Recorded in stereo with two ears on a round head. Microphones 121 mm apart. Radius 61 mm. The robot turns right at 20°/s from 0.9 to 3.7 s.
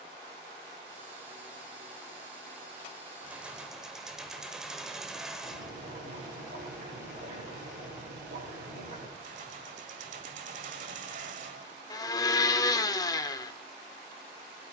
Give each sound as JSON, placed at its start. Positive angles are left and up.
{"t": 3.2, "sound": "keys jangling", "side_deg": -10, "distance_m": 1.0}
{"t": 5.4, "sound": "boiling", "side_deg": -60, "distance_m": 7.5}
{"t": 9.2, "sound": "keys jangling", "side_deg": -60, "distance_m": 1.4}
{"t": 11.9, "sound": "a blender", "side_deg": 25, "distance_m": 0.7}